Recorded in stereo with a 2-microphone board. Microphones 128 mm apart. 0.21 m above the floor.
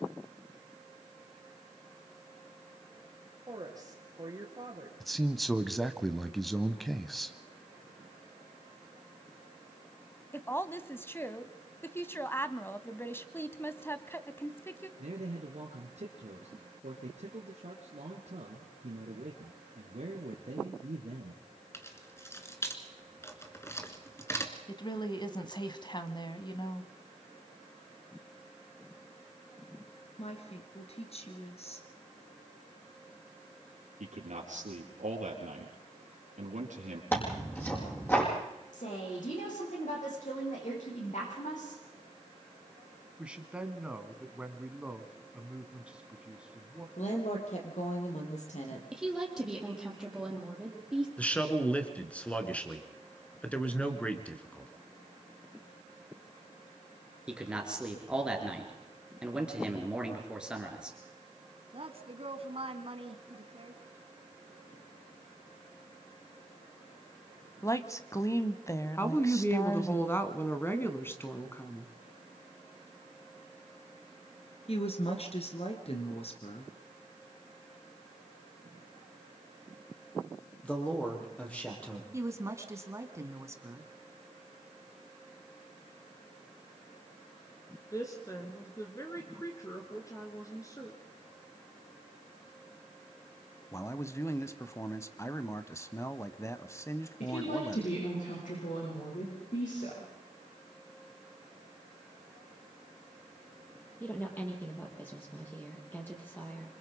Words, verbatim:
Horace, or your father. It seemed so exactly like his own case. If all this is true, the future admiral of the British fleet must have cut a conspicuous... There they had to walk on tiptoes, for if they tickled the shark's long tongue, he might awaken. And where would they be then? It really isn't safe down there, you know. My fate will teach you, Reese. He could not sleep all that night, and went to him. Say, do you know something about this killing that you're keeping back from us? We should then know that when we love, a movement is produced in what? The landlord kept going among his tenants. If you like to be uncomfortable and morbid, be... The shuttle lifted sluggishly, but there was no great difficulty. He could not sleep all that night, and went to him in the morning before sunrise. That's the girl for my money, he declared. Lights gleamed there. How like will you be able to hold out when a regular storm comes? He was much disliked in the Whisper. The Lord of Chateau. He was much disliked in the Whisper. This, then, was the very creature of which I was in search. While I was viewing this performance, I remarked a smell like that of singed horn or leather. If you like to be uncomfortable and morbid, be so. You don't know anything about business, my dear. Get to desire.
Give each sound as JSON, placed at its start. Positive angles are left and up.
{"t": 3.5, "sound": "a woman speaking", "side_deg": -30, "distance_m": 4.0}
{"t": 5.0, "sound": "a man speaking", "side_deg": 0, "distance_m": 1.0}
{"t": 10.3, "sound": "a woman speaking", "side_deg": 20, "distance_m": 1.1}
{"t": 15.0, "sound": "a man speaking", "side_deg": -65, "distance_m": 3.0}
{"t": 21.7, "sound": "keys jangling", "side_deg": 20, "distance_m": 1.9}
{"t": 24.7, "sound": "a woman speaking", "side_deg": 35, "distance_m": 1.3}
{"t": 30.2, "sound": "a woman speaking", "side_deg": 55, "distance_m": 2.5}
{"t": 34.0, "sound": "a man speaking", "side_deg": -75, "distance_m": 5.0}
{"t": 37.1, "sound": "tearing paper", "side_deg": 15, "distance_m": 6.5}
{"t": 38.7, "sound": "a woman speaking", "side_deg": 80, "distance_m": 9.5}
{"t": 43.2, "sound": "a man speaking", "side_deg": -10, "distance_m": 2.0}
{"t": 47.0, "sound": "a woman speaking", "side_deg": 65, "distance_m": 6.0}
{"t": 48.9, "sound": "a woman speaking", "side_deg": -5, "distance_m": 6.0}
{"t": 51.2, "sound": "a man speaking", "side_deg": 10, "distance_m": 2.5}
{"t": 57.3, "sound": "a man speaking", "side_deg": -5, "distance_m": 4.0}
{"t": 61.7, "sound": "a woman speaking", "side_deg": -50, "distance_m": 2.0}
{"t": 67.6, "sound": "a woman speaking", "side_deg": 25, "distance_m": 1.2}
{"t": 69.0, "sound": "a woman speaking", "side_deg": 20, "distance_m": 1.9}
{"t": 74.7, "sound": "a woman speaking", "side_deg": 50, "distance_m": 2.5}
{"t": 80.6, "sound": "a man speaking", "side_deg": 10, "distance_m": 6.5}
{"t": 82.1, "sound": "a woman speaking", "side_deg": -20, "distance_m": 2.0}
{"t": 87.9, "sound": "a woman speaking", "side_deg": 25, "distance_m": 2.5}
{"t": 93.7, "sound": "a man speaking", "side_deg": 25, "distance_m": 1.0}
{"t": 97.2, "sound": "a woman speaking", "side_deg": 85, "distance_m": 9.0}
{"t": 104.0, "sound": "a woman speaking", "side_deg": 15, "distance_m": 6.0}